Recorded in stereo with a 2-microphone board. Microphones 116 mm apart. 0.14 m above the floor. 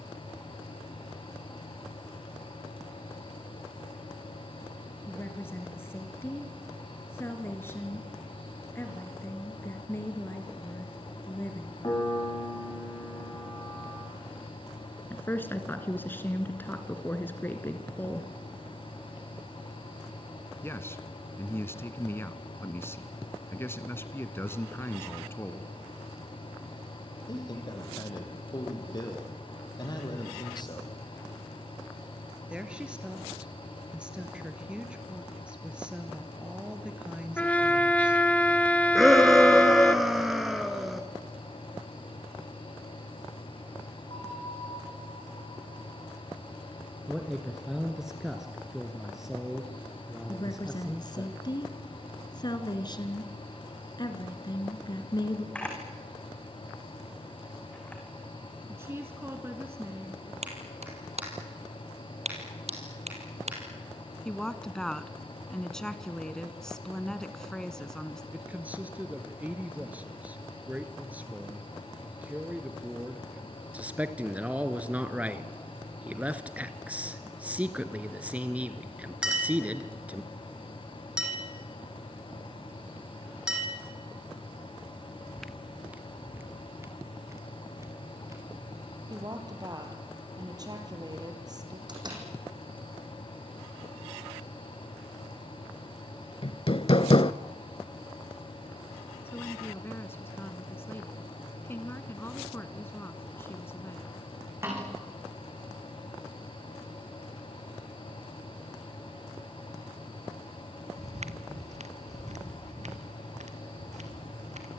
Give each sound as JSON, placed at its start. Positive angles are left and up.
{"t": 5.1, "sound": "a woman speaking", "side_deg": 20, "distance_m": 2.5}
{"t": 11.8, "sound": "a piano", "side_deg": 35, "distance_m": 6.5}
{"t": 15.1, "sound": "a woman speaking", "side_deg": 15, "distance_m": 2.0}
{"t": 20.6, "sound": "a man speaking", "side_deg": 20, "distance_m": 1.1}
{"t": 27.3, "sound": "a man speaking", "side_deg": 40, "distance_m": 4.5}
{"t": 32.5, "sound": "a woman speaking", "side_deg": -10, "distance_m": 2.0}
{"t": 37.4, "sound": "a trumpet", "side_deg": 10, "distance_m": 1.2}
{"t": 39.0, "sound": "a shout", "side_deg": 0, "distance_m": 1.5}
{"t": 44.1, "sound": "a bell", "side_deg": 50, "distance_m": 5.0}
{"t": 47.1, "sound": "a man speaking", "side_deg": -5, "distance_m": 2.0}
{"t": 50.3, "sound": "a woman speaking", "side_deg": 40, "distance_m": 2.0}
{"t": 55.5, "sound": "a camera shutter", "side_deg": 10, "distance_m": 5.5}
{"t": 58.7, "sound": "a woman speaking", "side_deg": -20, "distance_m": 1.3}
{"t": 60.4, "sound": "a clap", "side_deg": -70, "distance_m": 3.5}
{"t": 64.2, "sound": "a woman speaking", "side_deg": 5, "distance_m": 1.1}
{"t": 68.3, "sound": "a man speaking", "side_deg": -15, "distance_m": 2.0}
{"t": 73.7, "sound": "a man speaking", "side_deg": -15, "distance_m": 1.6}
{"t": 79.2, "sound": "a clink", "side_deg": -5, "distance_m": 4.5}
{"t": 85.2, "sound": "footsteps", "side_deg": 15, "distance_m": 1.0}
{"t": 89.1, "sound": "a woman speaking", "side_deg": -35, "distance_m": 4.0}
{"t": 91.9, "sound": "a door slam", "side_deg": -40, "distance_m": 5.5}
{"t": 96.4, "sound": "hammering", "side_deg": 55, "distance_m": 0.6}
{"t": 99.2, "sound": "a woman speaking", "side_deg": 20, "distance_m": 1.2}
{"t": 104.6, "sound": "a snare drum", "side_deg": -20, "distance_m": 7.5}
{"t": 111.0, "sound": "footsteps", "side_deg": -70, "distance_m": 1.2}